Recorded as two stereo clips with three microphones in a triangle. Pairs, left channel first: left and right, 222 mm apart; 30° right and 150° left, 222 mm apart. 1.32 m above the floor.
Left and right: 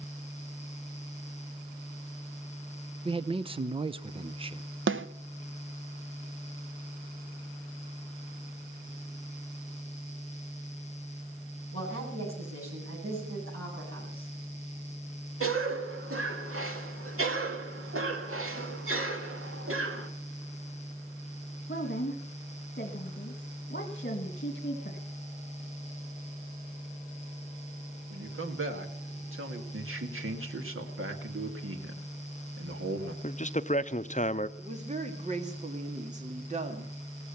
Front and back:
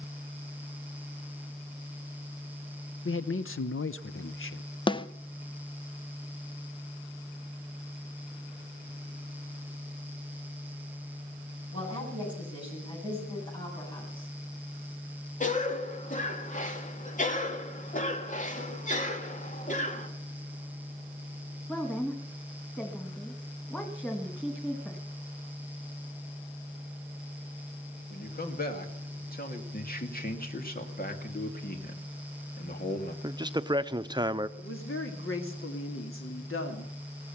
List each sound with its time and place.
3.0 s a man speaking: 25° right, 0.6 m
4.9 s a snare drum: 100° right, 0.7 m
11.7 s a woman speaking: 100° right, 9 m
15.4 s a cough: 85° right, 2.5 m
21.7 s a woman speaking: 50° left, 2 m
28.1 s a man speaking: 75° right, 2.5 m
29.7 s a man speaking: 75° right, 2 m
33.2 s a man speaking: 100° left, 0.6 m
34.6 s a woman speaking: 35° right, 2.5 m